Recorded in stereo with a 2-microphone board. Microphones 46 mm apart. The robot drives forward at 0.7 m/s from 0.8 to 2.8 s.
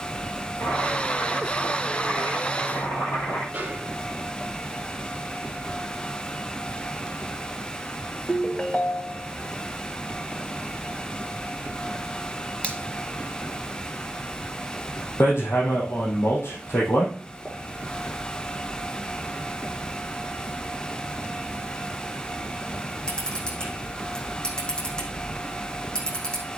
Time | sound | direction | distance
0.6 | boiling | 75° left (ahead or behind) | 6.5 m
3.5 | a snare drum | 30° right (ahead or behind) | 3 m
8.3 | a ringtone | 25° left (ahead or behind) | 0.7 m
12.6 | a finger snap | 30° left (ahead or behind) | 1.3 m
15.2 | hammering | 75° left (ahead or behind) | 5 m
17.4 | a pop | 45° left (ahead or behind) | 1.8 m
23.1 | a camera shutter | 20° left (ahead or behind) | 6 m